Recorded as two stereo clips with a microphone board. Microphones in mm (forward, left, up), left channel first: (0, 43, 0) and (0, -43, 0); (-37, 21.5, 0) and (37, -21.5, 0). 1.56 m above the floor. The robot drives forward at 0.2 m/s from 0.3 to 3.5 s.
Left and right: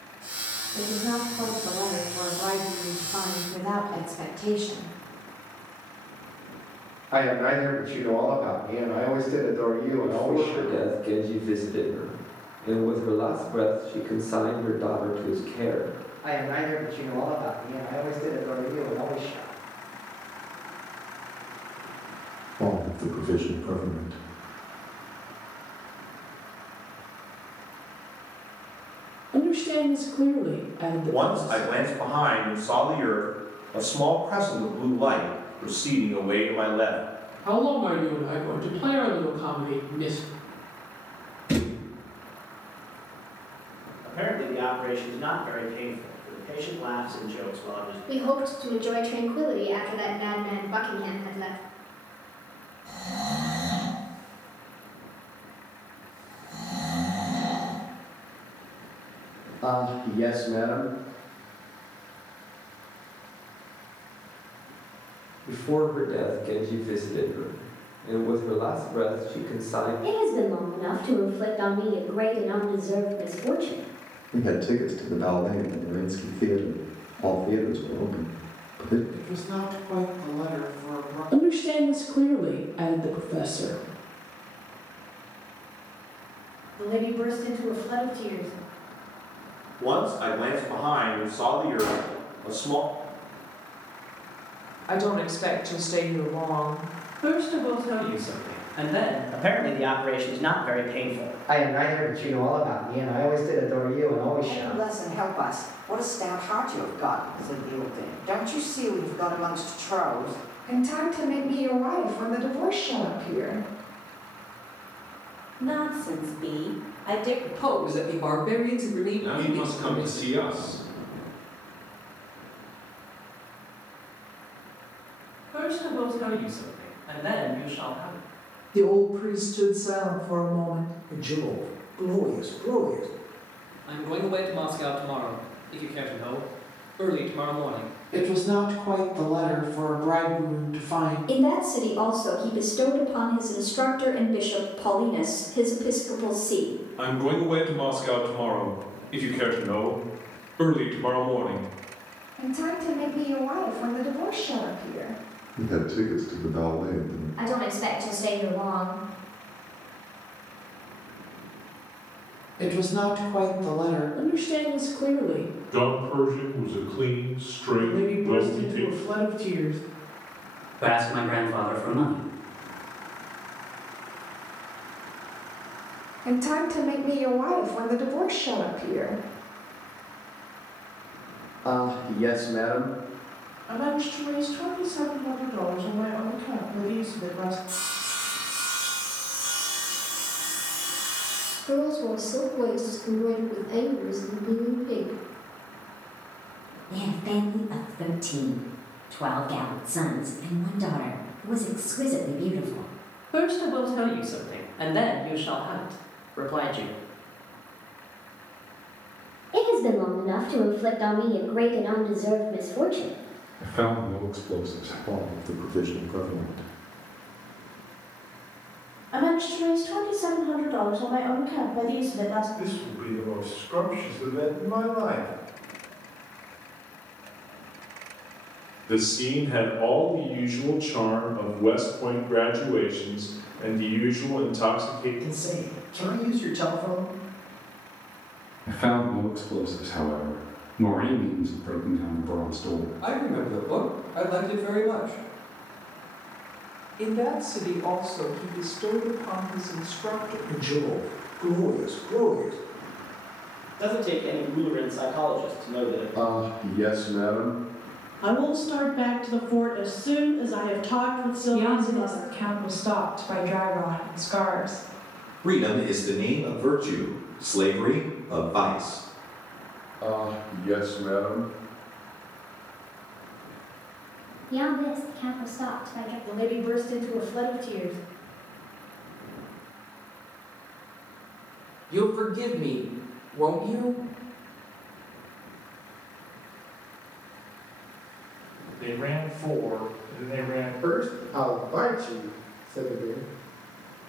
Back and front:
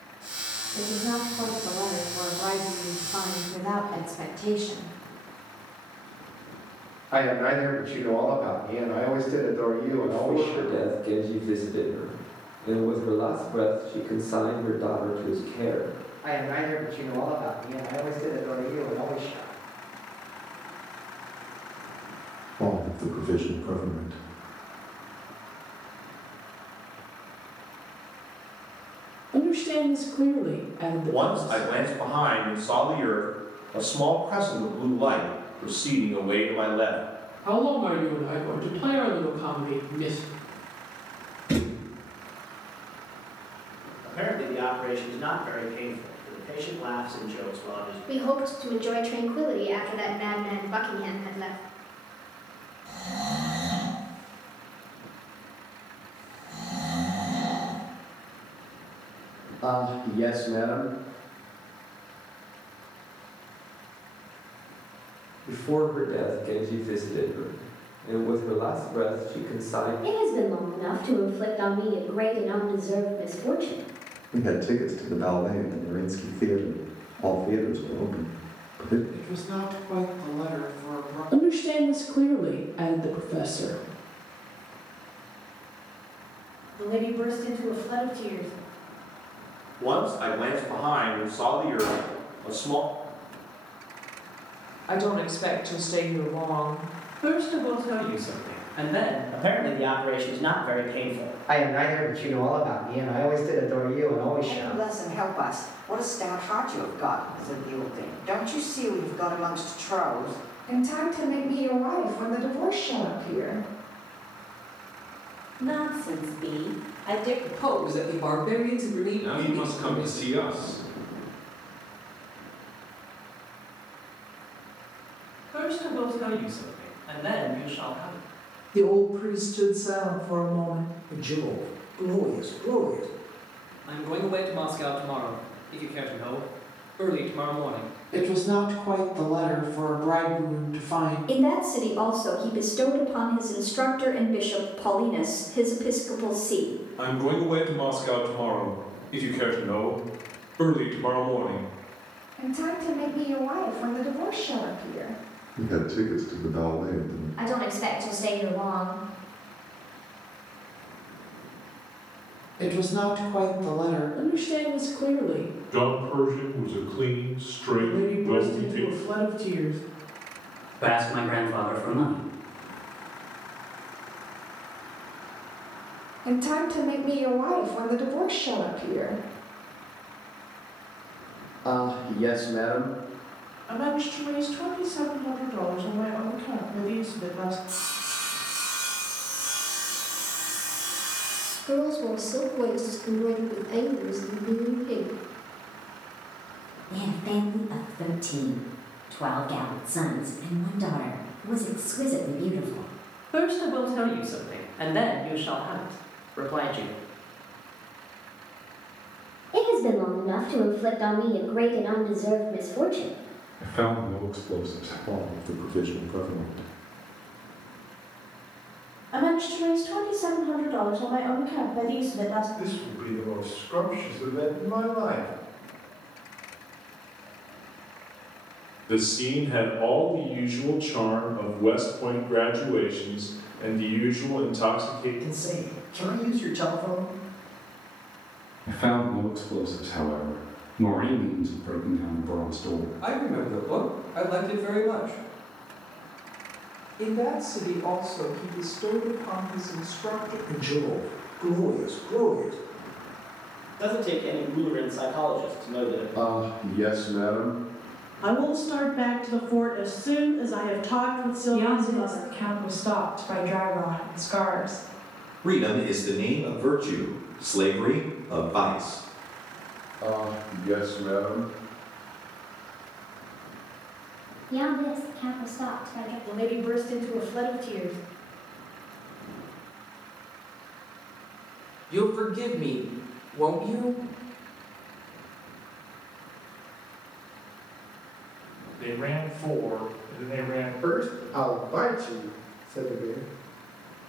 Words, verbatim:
It does not quote the letter for advisory funds without expectation. I have neither, but you know all about me, and I always did adore you, and always should. Before her death, Genji visited her, and with her last breath, she consigned her daughter to his care. I am neither, but you know all about me, and I always did adore you, and always shall. All the provisional government. Understand this clearly. And once I glanced behind and saw the earth, a small crescent of blue light receding away to my left. How long are you and I going to play our little comedy, Mister? Apparently the operation is not very painful, for the patient laughs and jokes while others... We hoped to enjoy tranquility after that madman Buckingham had left. Ah, uh, yes, madam. Before her death, Genji visited her, and with her last breath, she consigned... It has been long enough to inflict on me a great and undeserved misfortune. We had tickets to the ballet at the Mariinsky Theater. All theaters were open. But it... it was not quite the letter for a... Understand this clearly, added the professor. The lady burst into a flood of tears. Once I glanced behind and saw the earth, a small... I don't expect to stay here long. First I will tell you something, and then... Apparently the operation is not very painful. I am neither, but you know all about me, and I always did adore you, and always shall. Bless and help us. What a stout heart you have got, said Gildan. Don't you see we've got amongst trolls? In time to make me your wife when the divorce shall appear. Nonsense, Bee. I dare propose that the barbarians and relieve... Now you must come and see us. First I will tell you something, and then you shall have it. The old priest stood silent for a moment. Jove, glorious, glorious. I'm going away to Moscow tomorrow, if you care to know. Early tomorrow morning. It was not quite the letter for a bridegroom to find. In that city also he bestowed upon his instructor and bishop, Paulinus, his episcopal see. I'm going away to Moscow tomorrow, if you care to know. Early tomorrow morning. In time to make me your wife when the divorce shall appear. We had tickets to the ballet. I don't expect to stay here long. It was not quite the letter. Understand this clearly. John Pershing was a clean, straight, the lady burst into a flood of tears. To ask my grandfather for money. In time to make me your wife when the divorce shall appear. Ah, uh, yes, madam. I managed to raise twenty-seven hundred dollars on my own account for the incident last... Girls wore silk waists embroidered with angles and blue and pink. They had a family of thirteen, twelve gallant sons, and one daughter who was exquisitely beautiful. First I will tell you something, and then you shall have it, replied June. It has been long enough to inflict on me a great and undeserved misfortune. I found no explosives, all of the provisional government. I managed to raise twenty-seven hundred dollars on my own account by the use of it last... This will be the most scrumptious event in my life. The scene had all the usual charm of West Point graduations and the usual intoxicating... Insane. Can I use your telephone? I found no explosives, however, nor any means of breaking down the bronze door. I remember the book. I liked it very much. In that city also he bestowed upon his instructor... Jove, glorious, glorious. Doesn't take any ruler and psychologist to know that... Ah, uh, yes, madam. I will start back to the fort as soon as I have talked with Sylvia's mother. The count was stopped by dry rot and scars. Freedom is the name of virtue, slavery of vice. Ah, uh, yes, madam. Beyond this, the count was stopped by the lady burst into a flood of tears. You'll forgive me, won't you? They ran forward, and then they ran first. I'll bite you, said the bear.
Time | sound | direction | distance
0.7 | a woman speaking | 65° right | 1.3 m
7.1 | a man speaking | 120° right | 1.5 m
10.0 | a man speaking | 165° left | 1.0 m
16.2 | a man speaking | 95° right | 0.7 m
22.6 | a man speaking | 110° right | 1.3 m
29.3 | a woman speaking | 85° right | 1.0 m
31.1 | a man speaking | 40° right | 0.8 m
37.5 | a woman speaking | 75° right | 1.8 m
41.5 | a thud | 70° right | 1.6 m
44.0 | a man speaking | 120° right | 1.5 m
48.1 | a woman speaking | 110° right | 0.8 m
52.9 | snoring | 105° right | 1.3 m
59.6 | a man speaking | 120° left | 0.6 m
65.5 | a man speaking | 110° left | 0.8 m
70.0 | a woman speaking | 85° right | 1.6 m
74.3 | a man speaking | 90° left | 0.6 m
79.1 | a woman speaking | 130° right | 1.8 m
81.3 | a woman speaking | 70° right | 1.0 m
86.8 | a woman speaking | 65° right | 1.7 m
89.8 | a man speaking | 100° right | 2.0 m
91.8 | a gunshot | 90° right | 1.6 m
94.9 | a woman speaking | 125° left | 0.5 m
97.2 | a woman speaking | 65° right | 1.3 m
99.3 | a man speaking | 10° right | 0.6 m
101.5 | a man speaking | 125° right | 1.2 m
104.5 | a man speaking | 105° right | 1.7 m
110.7 | a woman speaking | 170° right | 1.2 m
115.6 | a woman speaking | 85° right | 1.7 m
117.4 | a man speaking | 120° left | 0.6 m
119.2 | a man speaking | 105° right | 0.9 m
125.5 | a woman speaking | 125° right | 1.9 m
128.7 | a woman speaking | 90° right | 1.6 m
131.1 | a man speaking | 55° right | 0.6 m
133.9 | a man speaking | 95° right | 0.7 m
138.1 | a woman speaking | 90° right | 1.0 m
141.3 | a woman speaking | 75° left | 0.7 m
147.0 | a man speaking | 165° right | 0.9 m
152.4 | a woman speaking | 75° right | 1.4 m
155.6 | a man speaking | 75° right | 1.8 m
157.4 | a woman speaking | 95° right | 2.0 m
162.6 | a woman speaking | 120° left | 0.9 m
164.2 | a woman speaking | 140° left | 0.9 m
165.7 | a man speaking | 70° right | 1.6 m
167.8 | a woman speaking | 60° right | 0.5 m
170.8 | a man speaking | 150° right | 1.2 m
176.2 | a woman speaking | 35° right | 0.6 m
181.7 | a man speaking | 145° left | 0.6 m
183.7 | a woman speaking | 115° right | 1.1 m
187.7 | sawing | 105° right | 1.0 m
191.7 | a woman speaking | 60° left | 0.7 m
196.9 | a woman speaking | 140° right | 0.7 m
203.3 | a woman speaking | 80° left | 0.7 m
209.5 | a woman speaking | 70° right | 1.6 m
213.6 | a man speaking | 130° right | 1.6 m
215.1 | a man speaking | 45° right | 0.6 m
219.1 | a woman speaking | 60° right | 1.3 m
222.6 | a man speaking | 150° right | 1.1 m
228.9 | a man speaking | 130° left | 0.9 m
235.2 | a man speaking | 100° right | 1.6 m
238.7 | a man speaking | 160° left | 1.4 m
243.0 | a man speaking | 70° left | 0.9 m
247.0 | a woman speaking | 165° right | 0.8 m
250.5 | a man speaking | 95° right | 1.4 m
253.8 | a man speaking | 110° right | 1.4 m
256.1 | a man speaking | 70° right | 2.0 m
258.2 | a woman speaking | 90° left | 0.7 m
261.5 | a woman speaking | 90° right | 1.9 m
265.4 | a man speaking | 90° right | 1.2 m
270.0 | a man speaking | 5° left | 0.5 m
274.5 | a woman speaking | 80° right | 1.9 m
276.2 | a woman speaking | 55° left | 0.9 m
281.9 | a woman speaking | 130° right | 1.0 m
288.8 | a man speaking | 135° right | 1.1 m
290.8 | a man speaking | 125° right | 1.2 m